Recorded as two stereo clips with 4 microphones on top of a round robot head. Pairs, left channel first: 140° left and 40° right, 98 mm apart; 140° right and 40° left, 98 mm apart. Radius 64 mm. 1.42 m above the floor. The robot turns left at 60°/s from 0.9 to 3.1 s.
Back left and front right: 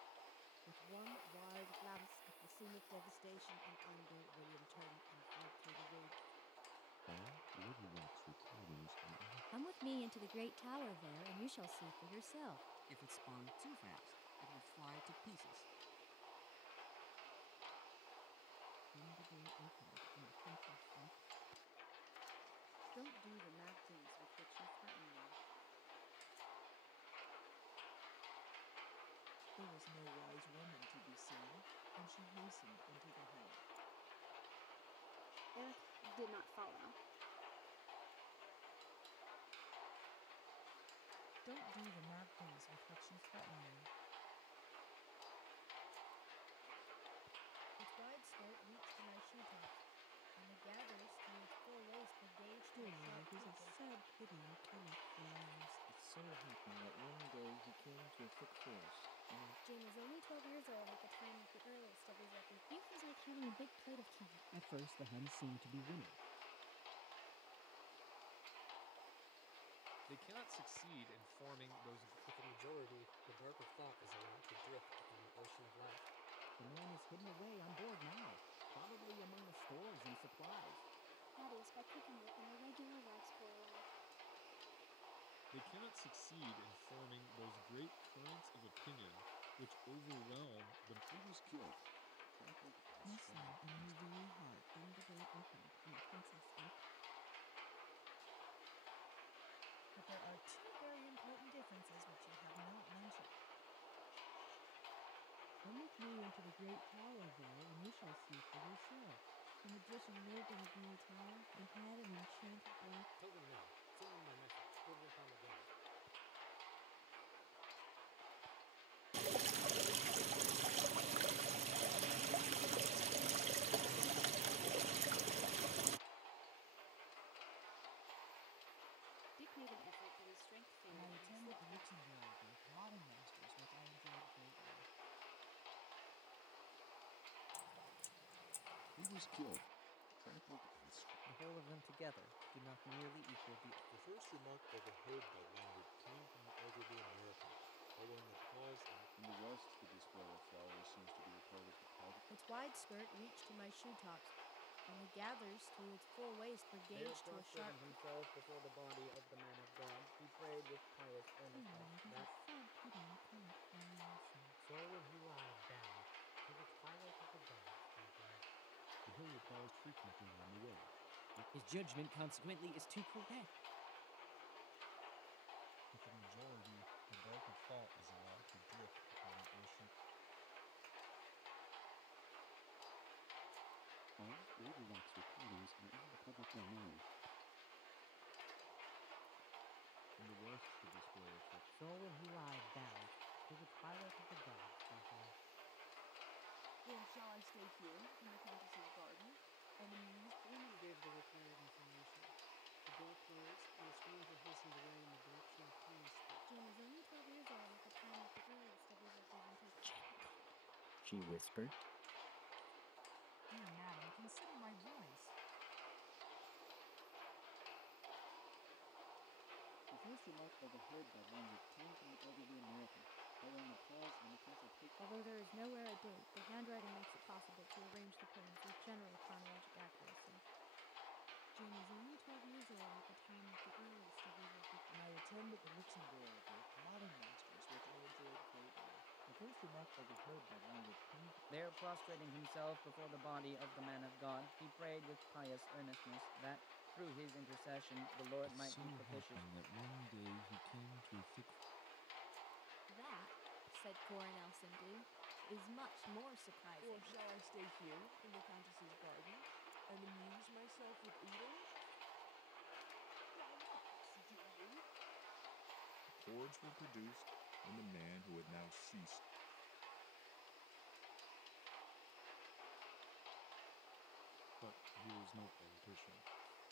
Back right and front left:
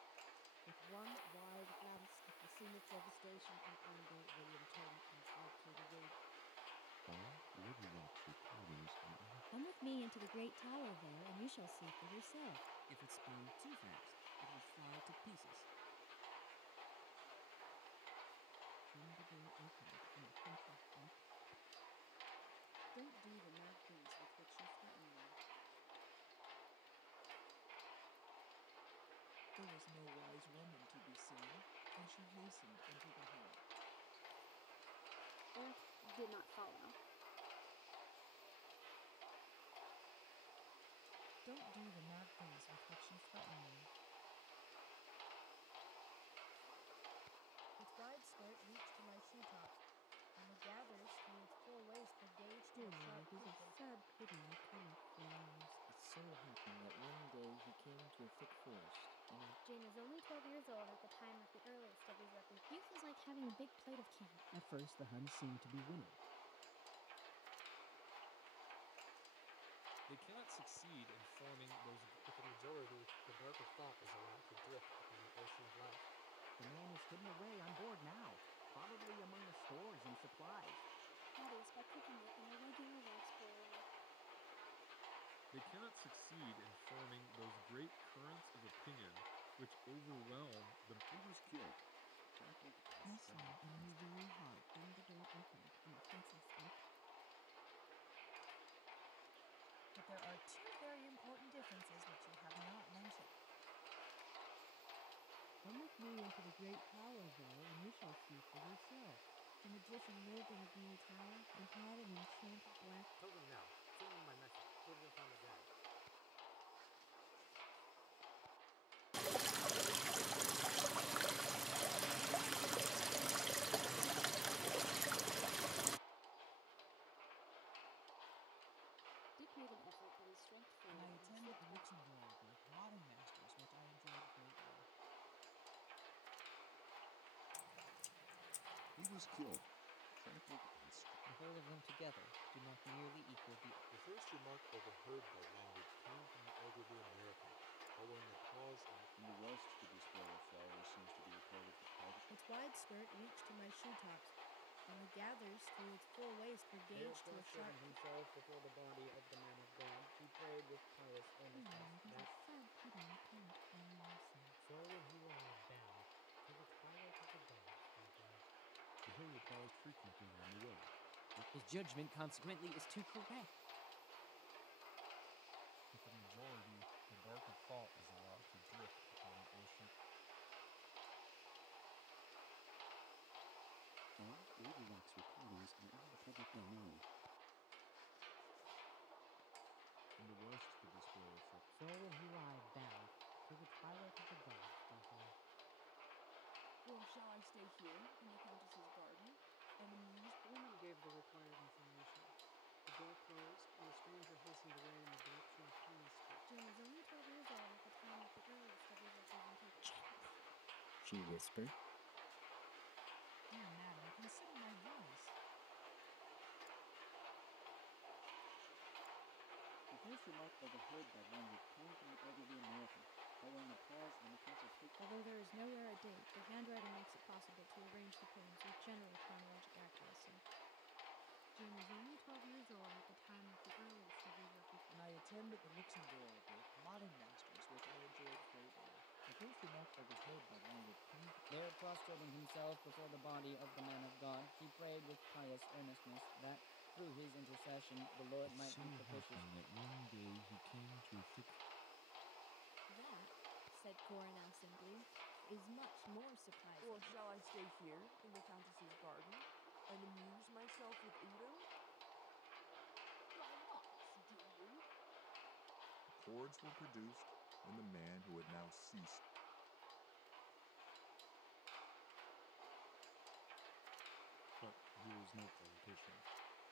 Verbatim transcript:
With one wild glance at the scene of devastation and anger, William turned and fled through the wood. There, Lady Roxy covers and come with me into the great tower there, and you shall see for yourself. If it spun too fast, it will fly to pieces. Then the door opened and the princess went. Don't do the mad things with which you threaten me. There was no wise woman to be seen, and she hastened into the hall. Eric did not follow. Don't do the mad things with which you threaten me. Its wide skirt reached to my shoe top, and the gathers to its full waist were gauged to its is a sad pity you cannot flowers. It so happened that one day he came to a thick forest. Jane was only twelve years old at the time of the earliest of these records. This was like having a big plate of tea. At first, the Huns seemed to be winning. They cannot succeed in forming those with the majority. The dark of thought is allowed to drift upon the ocean of life. The man is hidden away on board now, probably among the stores and supplies. How do you expect he can work in the regular life spoiler? They cannot succeed in forming those great currents of opinion which overwhelm the previous guilt. Nothing in her very heart, then the door opened and the princess entered. But there are two very important differences which you have not mentioned. Come with me into the great tower there, and you shall see for yourself. The magician lived in a green tower and had an enchanted black. Tell them now. Send me my message. Put it on the ground. Dick made an effort, but his strength failed. I attended the Luxembourg with modern masters, which I enjoyed greatly. He was killed. Trampled and struck. The whole of them together do not nearly equal the... The first remark overheard by Langford came from the elderly American, following a pause and... In the West, the display of flowers seems to be a part of the private... Its wide skirt reached to my shoe tops, and the gathers through its full waist were gauged to a sharp... himself before the body of the man of God, he prayed with pious earnestness that... So will he lie bound to the twilight of the gods, the hill paused frequently on the way. His judgment, consequently, is too correct. With the majority, the dark of thought is allowed to drift upon the ocean. All Orthodox recordings are in the public domain. In the West, the display of such. So will he lie bound to the twilight of the gods, behind. Then shall I stay here in the Countess's garden? And the woman gave the required information. The door closed, and the stranger hastened away in the direction of Queen Street. Jane was only twelve years old at the time of the earliest of these representations. She whispered. Dear madam, consider my voice. The first remark overheard by Langford came from the elderly American. Following a pause and the princess took... Although there is nowhere a date, the handwriting makes it possible to arrange the poems with general chronologic accuracy. Jane was only twelve years old at the time of the earliest of these records. And I attended the Luxembourg with modern masters, which I enjoyed greatly. The first remark overheard by Langford came... There prostrating himself before the body of the man of God, he prayed with pious earnestness that, through his intercession, the Lord might be propitious. So happened that one day he came to a thick... That, said Cora now simply, is much more surprising. Or shall I stay here in the Countess's garden and amuse myself with eating? Why not, do you? The chords were produced, and the man who had now ceased. But he was no politician.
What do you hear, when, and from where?
0.7 s a woman speaking: 60° right; by 6.2 s 170° left
7.1 s a man speaking: 85° left
9.5 s a woman speaking: 125° right
12.9 s a man speaking: 50° left
18.9 s a woman speaking: 105° left
22.9 s a woman speaking: 140° right
29.6 s a woman speaking: 90° left
35.5 s a woman speaking: 95° right
41.5 s a woman speaking: 85° left
47.8 s a woman speaking: 25° right
52.8 s a woman speaking: 65° right
55.9 s a man speaking: 5° left
59.6 s a woman speaking: 140° left
62.7 s a woman speaking: 125° left
64.5 s a man speaking: 10° right
70.1 s a man speaking: 135° right
72.3 s a man speaking: 165° left
76.6 s a man speaking: 120° left
81.4 s a woman speaking: 95° right
85.5 s a man speaking: 115° left
91.1 s a man speaking: 70° right
93.0 s a woman speaking: 160° left
94.7 s a woman speaking: 80° left
100.0 s a woman speaking: 125° left
105.6 s a woman speaking: 40° right
109.6 s a woman speaking: 70° right
113.2 s a man speaking: 70° right
119.1 s dripping: 50° right
129.4 s a woman speaking: 165° left
130.9 s a woman speaking: 10° left
137.5 s dripping: 145° right
139.0 s a man speaking: 95° left
141.3 s a man speaking: 150° right
143.9 s a man speaking: 15° right
149.2 s a man speaking: 10° left
152.3 s a woman speaking: 130° right
156.9 s a man speaking: 40° left
161.5 s a woman speaking: 35° left
164.6 s a man speaking: 130° right
169.1 s a man speaking: 10° right
171.5 s a man speaking: 55° right
175.9 s a man speaking: 35° right
184.2 s a man speaking: 40° left
190.2 s a man speaking: 65° left
191.7 s a man speaking: 70° left
196.8 s a woman speaking: 20° left
200.4 s a woman speaking: 135° left
206.5 s a woman speaking: 15° right
209.8 s a man speaking: 140° right
213.5 s a woman speaking: 30° left
219.9 s a man speaking: 155° left
225.0 s a woman speaking: 35° left
231.6 s a woman speaking: 120° left
234.9 s a woman speaking: 45° right
239.3 s a man speaking: 20° left
241.5 s a man speaking: 115° right
248.4 s a man speaking: 165° right
252.9 s a woman speaking: 125° right
256.8 s a woman speaking: 30° right
263.4 s a woman speaking: 165° left
266.1 s a man speaking: 155° left
274.6 s a man speaking: 175° left